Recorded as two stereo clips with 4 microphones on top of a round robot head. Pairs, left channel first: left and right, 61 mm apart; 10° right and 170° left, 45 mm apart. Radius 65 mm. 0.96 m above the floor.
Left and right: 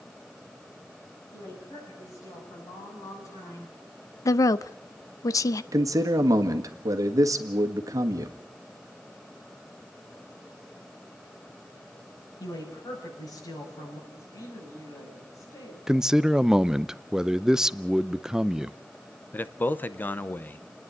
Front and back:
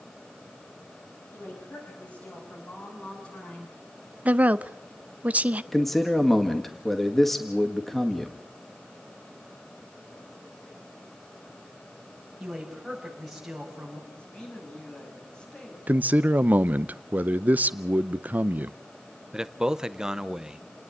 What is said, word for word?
The robe, which he... Consider a moment whether this would become you. You lay perfectly still for a moment. Consider a moment whether this would become you. But if both had gone away,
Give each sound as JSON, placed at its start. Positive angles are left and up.
{"t": 1.3, "sound": "a woman speaking", "azimuth_deg": 35, "distance_m": 7.5}
{"t": 4.2, "sound": "a woman speaking", "azimuth_deg": 115, "distance_m": 0.7}
{"t": 5.7, "sound": "a man speaking", "azimuth_deg": -95, "distance_m": 1.9}
{"t": 12.4, "sound": "a woman speaking", "azimuth_deg": 85, "distance_m": 6.5}
{"t": 14.1, "sound": "a woman speaking", "azimuth_deg": 60, "distance_m": 7.5}
{"t": 15.9, "sound": "a man speaking", "azimuth_deg": -165, "distance_m": 0.6}
{"t": 19.3, "sound": "a man speaking", "azimuth_deg": 110, "distance_m": 0.9}